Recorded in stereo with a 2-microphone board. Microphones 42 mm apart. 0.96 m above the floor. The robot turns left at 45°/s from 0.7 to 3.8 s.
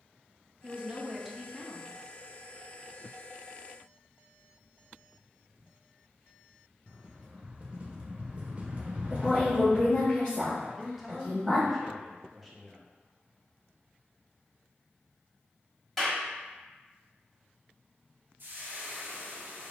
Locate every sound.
0.6 s a woman speaking: 150° right, 0.6 m; by 2.0 s 155° left, 0.6 m
6.9 s a rattle: 35° right (ahead or behind), 0.7 m
9.1 s a woman speaking: 25° left (ahead or behind), 1.8 m
10.6 s a man speaking: 5° left (ahead or behind), 0.7 m
16.0 s a clap: centre (ahead or behind), 1.6 m
18.4 s frying: 55° right (ahead or behind), 0.8 m